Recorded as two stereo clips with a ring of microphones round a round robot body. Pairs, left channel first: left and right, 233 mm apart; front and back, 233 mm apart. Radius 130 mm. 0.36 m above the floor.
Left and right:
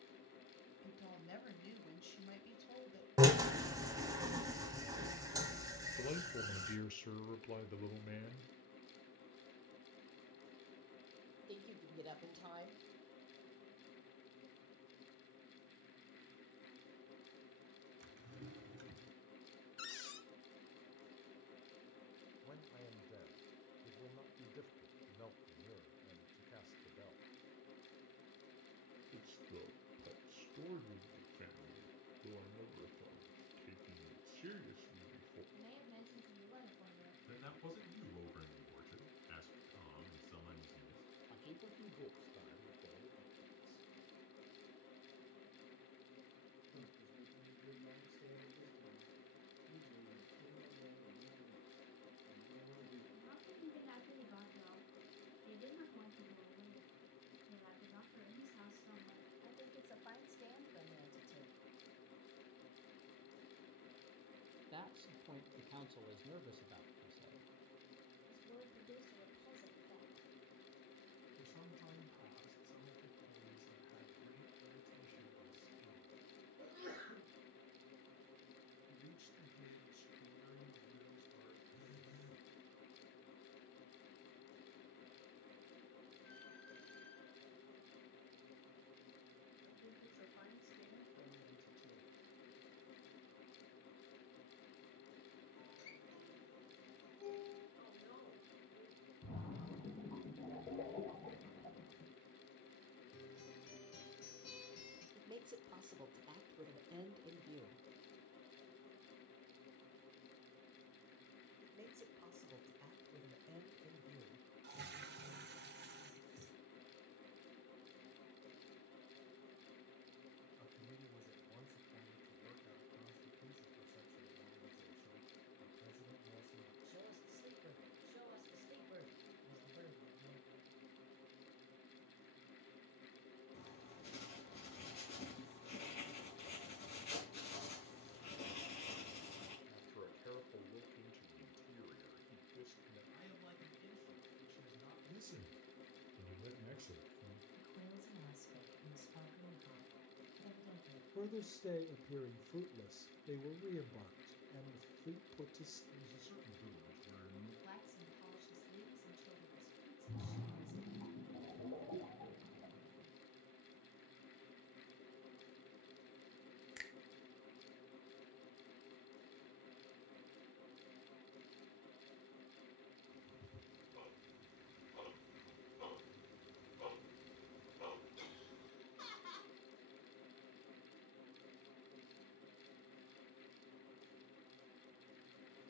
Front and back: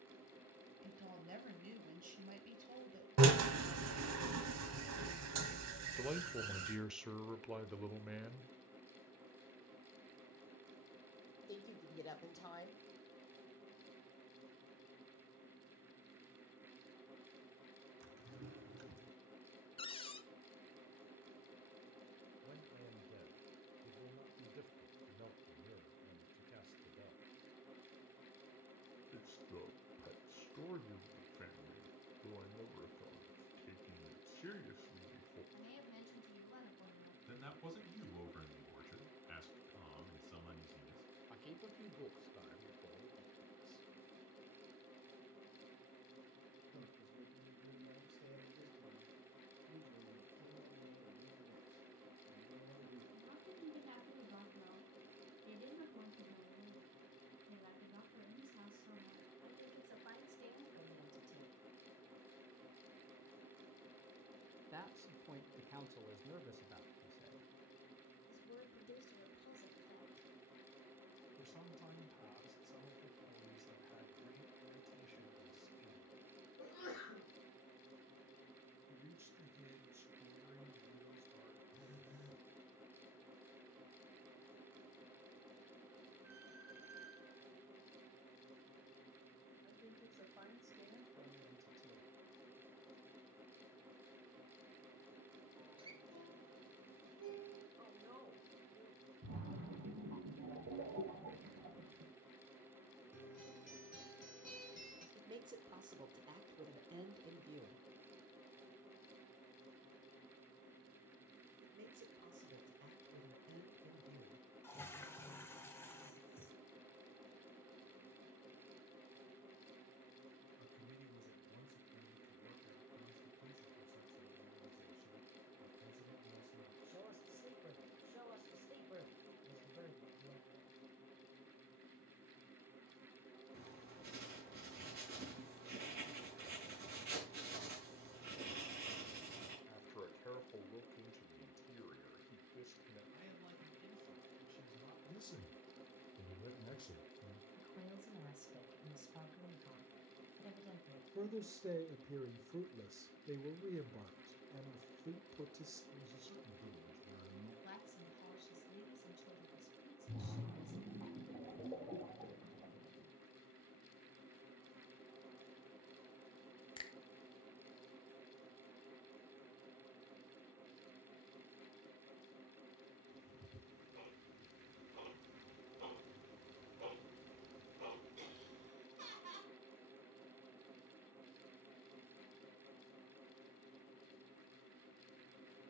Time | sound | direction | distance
0.8 | a woman speaking | 130° left | 2 m
3.2 | a drill | 165° right | 1.4 m
6.0 | a man speaking | 95° left | 1.0 m
11.5 | a woman speaking | 55° right | 1.1 m
18.0 | a drawer | 130° right | 0.8 m
19.8 | a cupboard door | 65° left | 0.6 m
22.4 | a man speaking | 155° left | 1.0 m
29.1 | a man speaking | 70° right | 1.0 m
35.5 | a woman speaking | 20° right | 3 m
37.3 | a man speaking | 90° left | 4 m
41.3 | a man speaking | 85° left | 1.1 m
46.7 | a man speaking | 135° left | 4.5 m
53.1 | a woman speaking | 115° left | 3.5 m
59.4 | a woman speaking | 170° left | 2 m
64.7 | a man speaking | 120° right | 0.8 m
68.3 | a woman speaking | 25° left | 1.6 m
71.4 | a man speaking | 90° left | 3 m
76.6 | a sneeze | 35° right | 3 m
78.9 | a man speaking | 100° left | 2.5 m
81.7 | a phone buzzing | 135° left | 5.5 m
86.2 | a squeak | 175° left | 1.1 m
89.6 | a woman speaking | 105° left | 2 m
95.5 | a guitar | 110° left | 3 m
97.8 | a woman speaking | 110° left | 1.5 m
99.2 | a splash | 145° left | 3.5 m
103.1 | a guitar | 90° left | 4 m
105.2 | a man speaking | 135° right | 1.1 m
111.6 | a man speaking | 165° right | 1.4 m
114.6 | a toilet flushing | 75° right | 0.8 m
120.6 | a man speaking | 170° left | 1.8 m
126.8 | a man speaking | 105° right | 1.9 m
133.5 | writing | 135° left | 5 m
139.7 | a man speaking | 70° left | 1.7 m
143.1 | a man speaking | 130° left | 3.5 m
145.0 | a man speaking | 60° right | 1.2 m
147.6 | a woman speaking | 95° left | 2.5 m
151.2 | a man speaking | 130° left | 0.8 m
155.9 | a man speaking | 120° left | 3.5 m
157.6 | a woman speaking | 40° left | 1.9 m
160.1 | a splash | 110° left | 4.5 m
166.8 | a finger snap | 5° right | 0.6 m
173.1 | ticking | 135° left | 4.5 m
178.2 | laughter | 120° left | 4 m